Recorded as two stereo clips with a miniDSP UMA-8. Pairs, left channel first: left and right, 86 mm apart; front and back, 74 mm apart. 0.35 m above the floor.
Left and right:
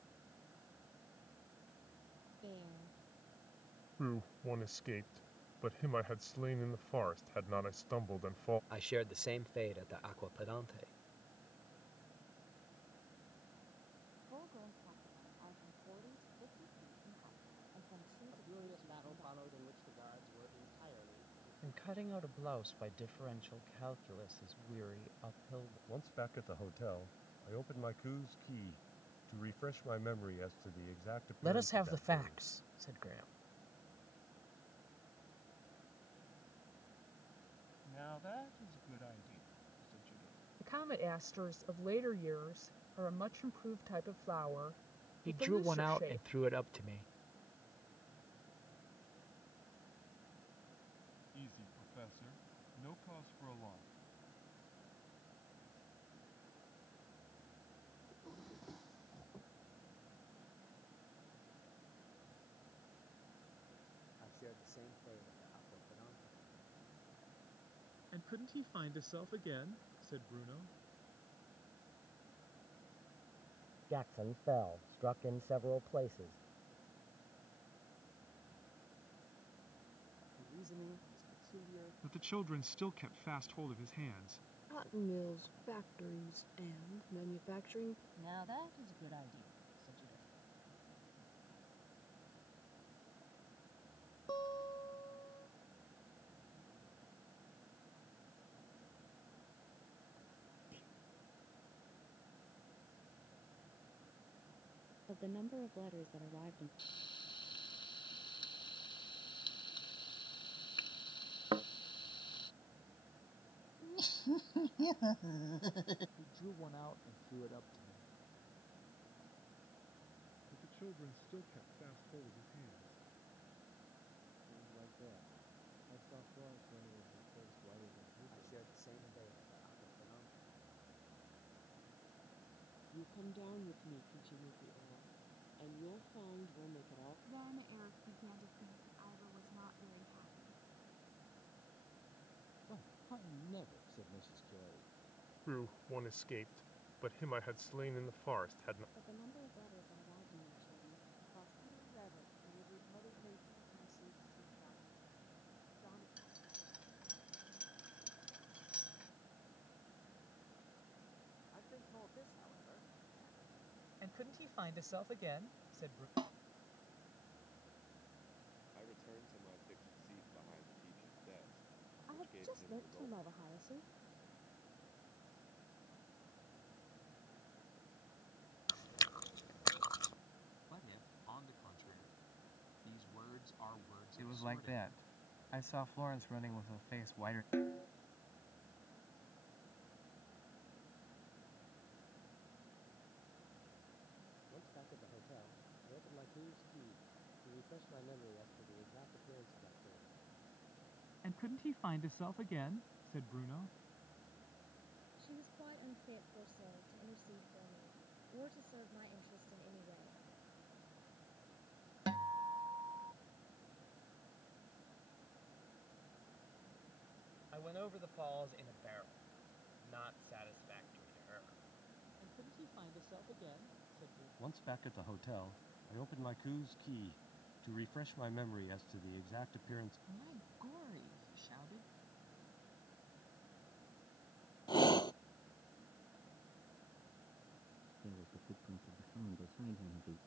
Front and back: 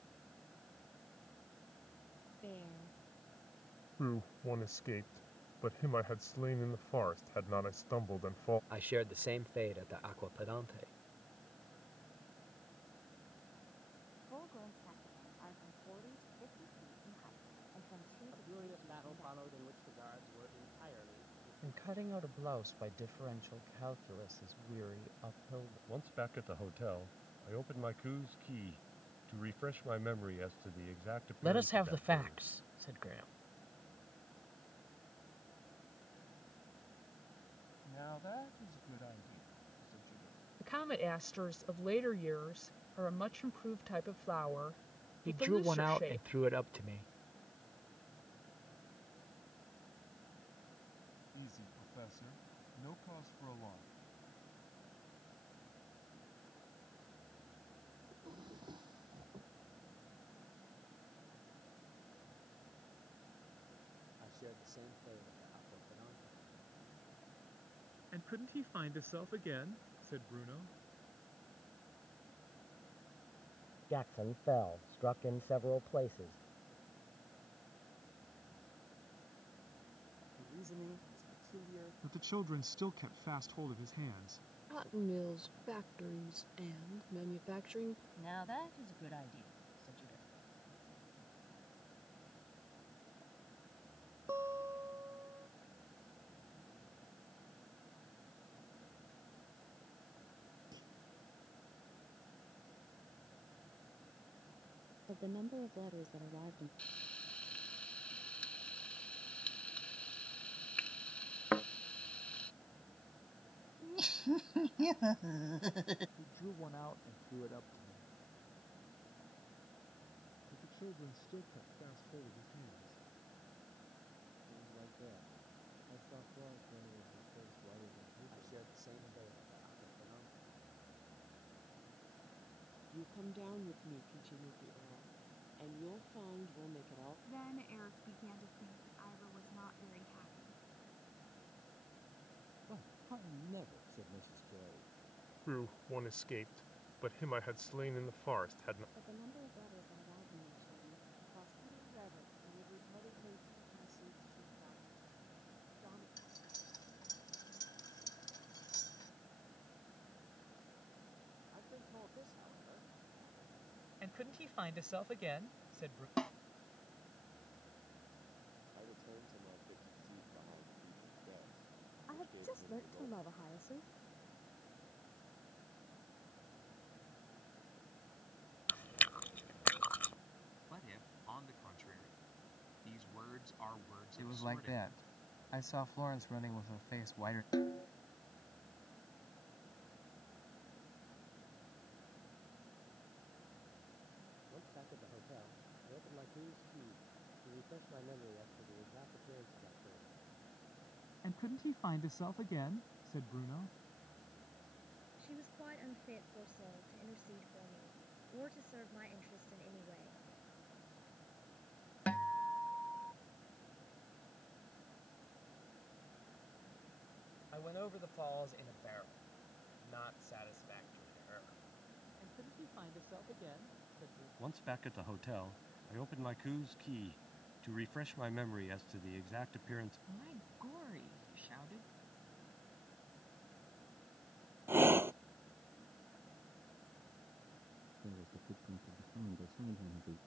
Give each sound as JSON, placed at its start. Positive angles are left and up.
{"t": 2.4, "sound": "a woman speaking", "azimuth_deg": -65}
{"t": 4.0, "sound": "a man speaking", "azimuth_deg": 0}
{"t": 8.7, "sound": "a man speaking", "azimuth_deg": -160}
{"t": 14.3, "sound": "a woman speaking", "azimuth_deg": -70}
{"t": 18.3, "sound": "a man speaking", "azimuth_deg": -115}
{"t": 21.6, "sound": "a woman speaking", "azimuth_deg": -160}
{"t": 25.9, "sound": "a man speaking", "azimuth_deg": 120}
{"t": 31.4, "sound": "a man speaking", "azimuth_deg": -120}
{"t": 37.8, "sound": "a woman speaking", "azimuth_deg": 15}
{"t": 40.6, "sound": "a woman speaking", "azimuth_deg": -85}
{"t": 45.2, "sound": "a man speaking", "azimuth_deg": -145}
{"t": 51.3, "sound": "a man speaking", "azimuth_deg": 25}
{"t": 58.1, "sound": "a drawer", "azimuth_deg": 180}
{"t": 64.2, "sound": "a man speaking", "azimuth_deg": 150}
{"t": 68.1, "sound": "a man speaking", "azimuth_deg": -120}
{"t": 73.9, "sound": "a man speaking", "azimuth_deg": -45}
{"t": 80.4, "sound": "a man speaking", "azimuth_deg": -130}
{"t": 82.0, "sound": "a man speaking", "azimuth_deg": -170}
{"t": 84.7, "sound": "a woman speaking", "azimuth_deg": 115}
{"t": 88.2, "sound": "a woman speaking", "azimuth_deg": -75}
{"t": 94.3, "sound": "a guitar", "azimuth_deg": 125}
{"t": 100.7, "sound": "a clunk", "azimuth_deg": -160}
{"t": 105.1, "sound": "a woman speaking", "azimuth_deg": -165}
{"t": 106.8, "sound": "frying", "azimuth_deg": 75}
{"t": 111.5, "sound": "a thud", "azimuth_deg": -75}
{"t": 113.8, "sound": "laughter", "azimuth_deg": 100}
{"t": 116.2, "sound": "a man speaking", "azimuth_deg": 55}
{"t": 120.5, "sound": "a man speaking", "azimuth_deg": 20}
{"t": 124.5, "sound": "a man speaking", "azimuth_deg": -140}
{"t": 128.3, "sound": "a man speaking", "azimuth_deg": 145}
{"t": 132.9, "sound": "a woman speaking", "azimuth_deg": 90}
{"t": 137.3, "sound": "a woman speaking", "azimuth_deg": -65}
{"t": 142.7, "sound": "a man speaking", "azimuth_deg": 130}
{"t": 145.5, "sound": "a man speaking", "azimuth_deg": 45}
{"t": 148.9, "sound": "a woman speaking", "azimuth_deg": 140}
{"t": 151.6, "sound": "a woman speaking", "azimuth_deg": 140}
{"t": 156.2, "sound": "cutlery clinking", "azimuth_deg": -15}
{"t": 161.5, "sound": "a man speaking", "azimuth_deg": 155}
{"t": 164.0, "sound": "a man speaking", "azimuth_deg": -105}
{"t": 166.2, "sound": "a snare drum", "azimuth_deg": -80}
{"t": 168.8, "sound": "a man speaking", "azimuth_deg": -175}
{"t": 172.1, "sound": "a woman speaking", "azimuth_deg": -60}
{"t": 178.7, "sound": "chewing", "azimuth_deg": 60}
{"t": 180.7, "sound": "a man speaking", "azimuth_deg": 80}
{"t": 184.2, "sound": "a man speaking", "azimuth_deg": 30}
{"t": 187.5, "sound": "a snare drum", "azimuth_deg": 25}
{"t": 194.5, "sound": "a man speaking", "azimuth_deg": 130}
{"t": 201.2, "sound": "a man speaking", "azimuth_deg": 20}
{"t": 205.2, "sound": "a woman speaking", "azimuth_deg": -105}
{"t": 212.1, "sound": "a guitar", "azimuth_deg": -70}
{"t": 217.5, "sound": "a man speaking", "azimuth_deg": -30}
{"t": 222.2, "sound": "a man speaking", "azimuth_deg": -115}
{"t": 224.4, "sound": "a man speaking", "azimuth_deg": 100}
{"t": 230.1, "sound": "a woman speaking", "azimuth_deg": -110}
{"t": 234.7, "sound": "breathing", "azimuth_deg": 120}
{"t": 238.0, "sound": "a man speaking", "azimuth_deg": -160}